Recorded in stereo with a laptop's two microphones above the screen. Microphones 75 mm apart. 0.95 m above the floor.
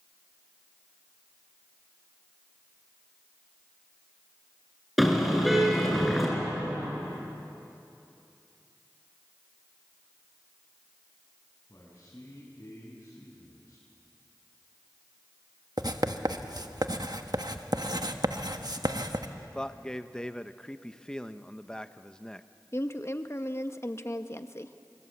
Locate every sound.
5.0 s a car horn: centre (ahead or behind), 7.5 m
11.7 s a man speaking: 35° left (ahead or behind), 8.5 m
15.8 s writing: 65° right (ahead or behind), 1.2 m
19.4 s a man speaking: 10° left (ahead or behind), 1.0 m
22.7 s a woman speaking: 40° left (ahead or behind), 1.0 m